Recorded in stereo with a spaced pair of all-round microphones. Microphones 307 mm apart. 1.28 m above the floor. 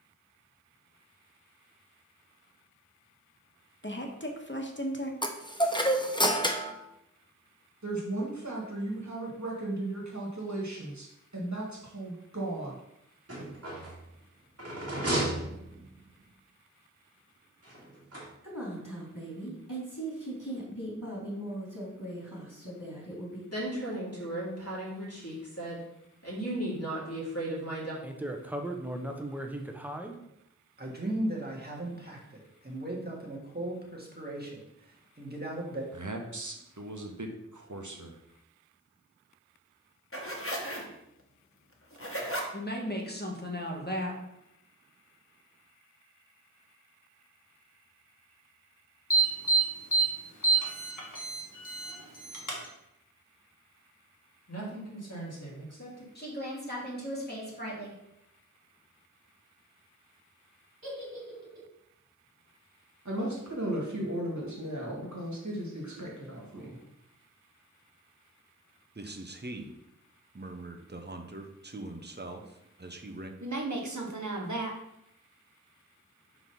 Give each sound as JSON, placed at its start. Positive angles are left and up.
{"t": 3.8, "sound": "a woman speaking", "side_deg": 35, "distance_m": 0.9}
{"t": 5.2, "sound": "a chime", "side_deg": 15, "distance_m": 0.6}
{"t": 7.8, "sound": "a woman speaking", "side_deg": -65, "distance_m": 1.4}
{"t": 13.3, "sound": "a rattle", "side_deg": -50, "distance_m": 2.0}
{"t": 18.4, "sound": "a woman speaking", "side_deg": 80, "distance_m": 3.0}
{"t": 23.5, "sound": "a woman speaking", "side_deg": 50, "distance_m": 2.5}
{"t": 28.0, "sound": "a man speaking", "side_deg": -5, "distance_m": 0.7}
{"t": 30.8, "sound": "a man speaking", "side_deg": -30, "distance_m": 1.6}
{"t": 35.9, "sound": "a man speaking", "side_deg": -70, "distance_m": 0.9}
{"t": 40.1, "sound": "a zipper", "side_deg": 45, "distance_m": 1.0}
{"t": 42.5, "sound": "a woman speaking", "side_deg": 30, "distance_m": 1.2}
{"t": 49.1, "sound": "an alarm", "side_deg": 80, "distance_m": 1.5}
{"t": 54.5, "sound": "a man speaking", "side_deg": 55, "distance_m": 1.8}
{"t": 56.1, "sound": "a woman speaking", "side_deg": 30, "distance_m": 2.5}
{"t": 60.8, "sound": "a giggle", "side_deg": -60, "distance_m": 2.5}
{"t": 63.0, "sound": "a woman speaking", "side_deg": -65, "distance_m": 1.9}
{"t": 69.0, "sound": "a man speaking", "side_deg": -35, "distance_m": 0.7}
{"t": 73.4, "sound": "a woman speaking", "side_deg": -70, "distance_m": 1.1}